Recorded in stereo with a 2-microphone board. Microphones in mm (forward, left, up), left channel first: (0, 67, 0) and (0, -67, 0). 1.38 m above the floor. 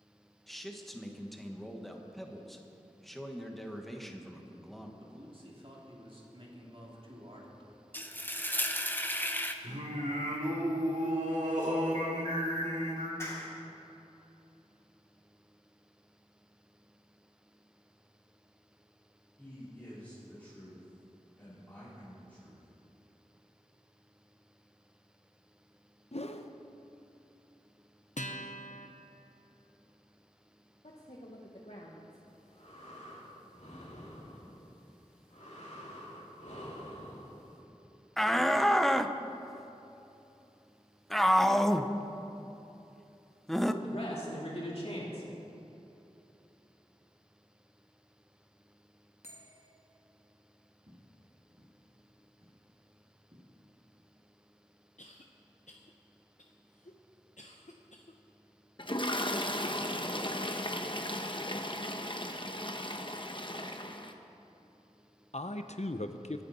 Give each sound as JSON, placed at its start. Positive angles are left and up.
{"t": 0.5, "sound": "a man speaking", "side_deg": 0, "distance_m": 1.4}
{"t": 5.0, "sound": "a man speaking", "side_deg": -45, "distance_m": 3.0}
{"t": 7.9, "sound": "frying", "side_deg": 15, "distance_m": 0.8}
{"t": 9.6, "sound": "singing", "side_deg": -80, "distance_m": 2.5}
{"t": 13.2, "sound": "a clap", "side_deg": 20, "distance_m": 3.0}
{"t": 19.4, "sound": "a man speaking", "side_deg": 15, "distance_m": 4.5}
{"t": 26.1, "sound": "a whoosh", "side_deg": 60, "distance_m": 0.7}
{"t": 28.2, "sound": "a guitar", "side_deg": 75, "distance_m": 0.9}
{"t": 30.8, "sound": "a woman speaking", "side_deg": 60, "distance_m": 1.3}
{"t": 32.3, "sound": "breathing", "side_deg": 65, "distance_m": 2.5}
{"t": 38.2, "sound": "a shout", "side_deg": 0, "distance_m": 0.7}
{"t": 43.8, "sound": "a man speaking", "side_deg": 55, "distance_m": 3.5}
{"t": 49.2, "sound": "a bell", "side_deg": 60, "distance_m": 1.9}
{"t": 50.9, "sound": "footsteps", "side_deg": -60, "distance_m": 6.0}
{"t": 55.0, "sound": "a cough", "side_deg": 75, "distance_m": 0.7}
{"t": 58.8, "sound": "a toilet flushing", "side_deg": 40, "distance_m": 0.9}
{"t": 65.3, "sound": "a man speaking", "side_deg": 65, "distance_m": 0.6}